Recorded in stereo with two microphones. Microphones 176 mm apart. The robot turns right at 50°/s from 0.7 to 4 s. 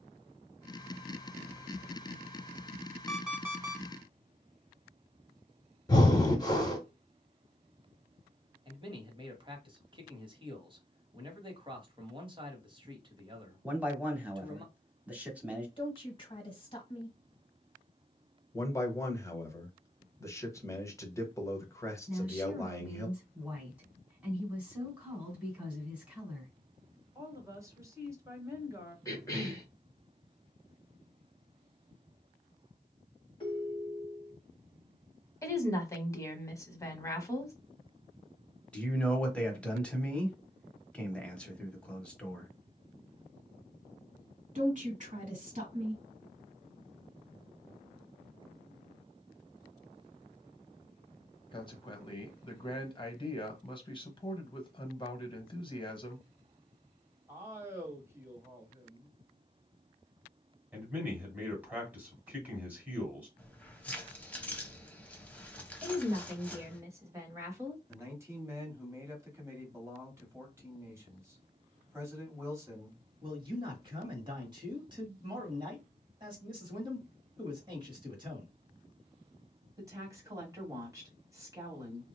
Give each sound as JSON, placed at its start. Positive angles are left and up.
{"t": 3.1, "sound": "an alarm clock", "azimuth_deg": 175, "distance_m": 1.0}
{"t": 5.9, "sound": "breathing", "side_deg": 20, "distance_m": 0.9}
{"t": 8.7, "sound": "a man speaking", "side_deg": -30, "distance_m": 1.1}
{"t": 13.6, "sound": "a man speaking", "side_deg": -10, "distance_m": 1.1}
{"t": 15.8, "sound": "a woman speaking", "side_deg": 30, "distance_m": 1.3}
{"t": 18.5, "sound": "a man speaking", "side_deg": 15, "distance_m": 1.0}
{"t": 22.1, "sound": "a woman speaking", "side_deg": -10, "distance_m": 2.0}
{"t": 27.1, "sound": "a woman speaking", "side_deg": -20, "distance_m": 1.5}
{"t": 29.1, "sound": "a cough", "side_deg": 20, "distance_m": 1.0}
{"t": 33.4, "sound": "a ringtone", "side_deg": 30, "distance_m": 1.1}
{"t": 35.4, "sound": "a woman speaking", "side_deg": 15, "distance_m": 1.2}
{"t": 38.7, "sound": "a man speaking", "side_deg": 5, "distance_m": 1.0}
{"t": 44.5, "sound": "a woman speaking", "side_deg": -40, "distance_m": 1.5}
{"t": 51.5, "sound": "a man speaking", "side_deg": 30, "distance_m": 1.1}
{"t": 57.3, "sound": "a man speaking", "side_deg": -15, "distance_m": 1.1}
{"t": 60.7, "sound": "a man speaking", "side_deg": -10, "distance_m": 2.0}
{"t": 63.4, "sound": "keys jangling", "side_deg": 5, "distance_m": 0.8}
{"t": 65.8, "sound": "a woman speaking", "side_deg": -15, "distance_m": 1.0}
{"t": 67.9, "sound": "a man speaking", "side_deg": -15, "distance_m": 1.5}
{"t": 73.2, "sound": "a man speaking", "side_deg": -25, "distance_m": 1.2}
{"t": 79.8, "sound": "a woman speaking", "side_deg": -20, "distance_m": 1.8}